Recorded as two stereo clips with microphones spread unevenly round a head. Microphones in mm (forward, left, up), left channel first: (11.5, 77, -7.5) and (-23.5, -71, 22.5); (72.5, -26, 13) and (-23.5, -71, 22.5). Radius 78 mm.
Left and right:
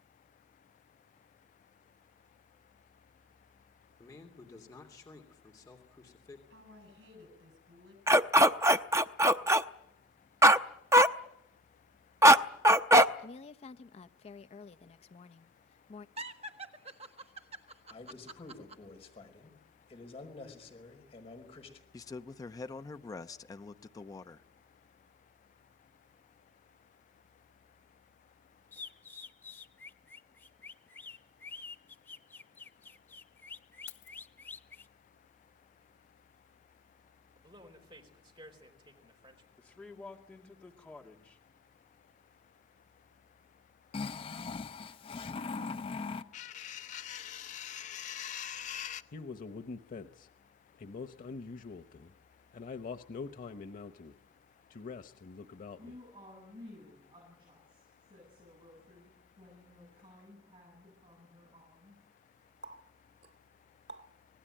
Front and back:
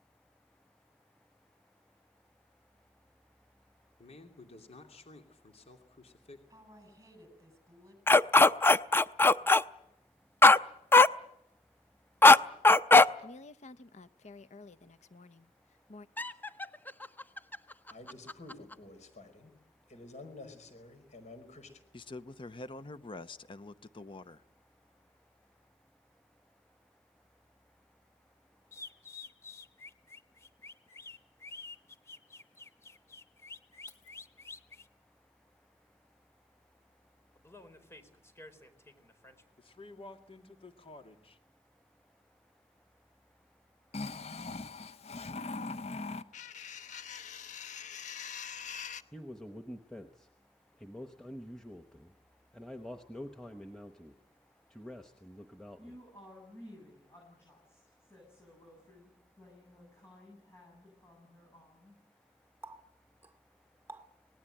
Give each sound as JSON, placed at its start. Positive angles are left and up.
{"t": 4.0, "sound": "a man speaking", "azimuth_deg": 5, "distance_m": 3.0}
{"t": 6.5, "sound": "a woman speaking", "azimuth_deg": -95, "distance_m": 9.5}
{"t": 8.1, "sound": "a dog barking", "azimuth_deg": -45, "distance_m": 0.6}
{"t": 13.2, "sound": "a woman speaking", "azimuth_deg": 25, "distance_m": 0.8}
{"t": 16.2, "sound": "laughter", "azimuth_deg": -50, "distance_m": 1.6}
{"t": 17.9, "sound": "a man speaking", "azimuth_deg": 20, "distance_m": 5.0}
{"t": 21.9, "sound": "a man speaking", "azimuth_deg": 25, "distance_m": 0.9}
{"t": 28.7, "sound": "a bird", "azimuth_deg": -10, "distance_m": 0.8}
{"t": 33.9, "sound": "keys jangling", "azimuth_deg": 90, "distance_m": 1.1}
{"t": 37.4, "sound": "a man speaking", "azimuth_deg": -40, "distance_m": 4.5}
{"t": 39.6, "sound": "a man speaking", "azimuth_deg": -5, "distance_m": 2.5}
{"t": 43.9, "sound": "snoring", "azimuth_deg": 30, "distance_m": 1.0}
{"t": 46.3, "sound": "cutlery clinking", "azimuth_deg": 30, "distance_m": 0.9}
{"t": 49.1, "sound": "a man speaking", "azimuth_deg": 110, "distance_m": 1.0}
{"t": 55.8, "sound": "a woman speaking", "azimuth_deg": -40, "distance_m": 9.0}
{"t": 62.6, "sound": "a running tap", "azimuth_deg": -85, "distance_m": 2.5}